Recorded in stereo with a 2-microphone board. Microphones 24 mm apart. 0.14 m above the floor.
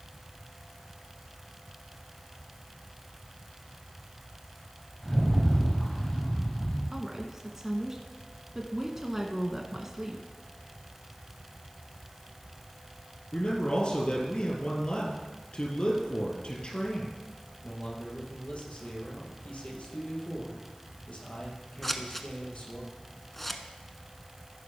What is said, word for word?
All right, said Sanders, but wait till I've rolled up my sleeve. Remember also that we have one left to live for, to train. No longer looking listlessly around, he stayed stooping forward, his eye carefully scanning the swarm.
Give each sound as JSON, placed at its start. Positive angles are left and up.
{"t": 5.0, "sound": "a rattle", "side_deg": 30, "distance_m": 4.5}
{"t": 6.9, "sound": "a woman speaking", "side_deg": -15, "distance_m": 1.2}
{"t": 13.3, "sound": "a man speaking", "side_deg": 45, "distance_m": 3.5}
{"t": 17.6, "sound": "a man speaking", "side_deg": 65, "distance_m": 4.5}
{"t": 21.8, "sound": "scissors", "side_deg": 5, "distance_m": 0.9}